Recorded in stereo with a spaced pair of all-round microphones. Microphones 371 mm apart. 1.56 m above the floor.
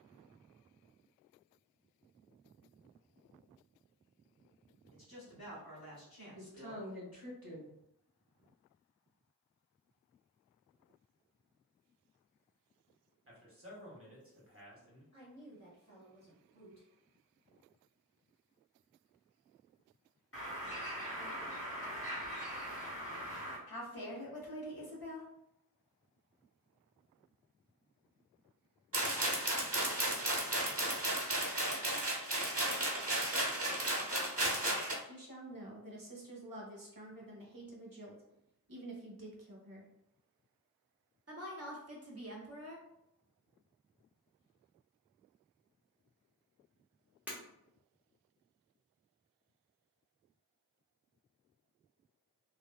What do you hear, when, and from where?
4.9 s a man speaking: 80° left, 1.2 m
6.3 s a woman speaking: 70° left (ahead or behind), 1.3 m
13.3 s a man speaking: 35° right (ahead or behind), 0.9 m
15.1 s a woman speaking: 45° left (ahead or behind), 1.3 m
20.3 s a bird: 40° left (ahead or behind), 1.3 m
23.7 s a woman speaking: 75° left (ahead or behind), 1.0 m
28.9 s a rattle: 40° right (ahead or behind), 0.8 m
35.0 s a woman speaking: 65° right (ahead or behind), 0.8 m
41.3 s a woman speaking: 40° right (ahead or behind), 0.7 m
47.3 s breaking glass: 5° right (ahead or behind), 0.9 m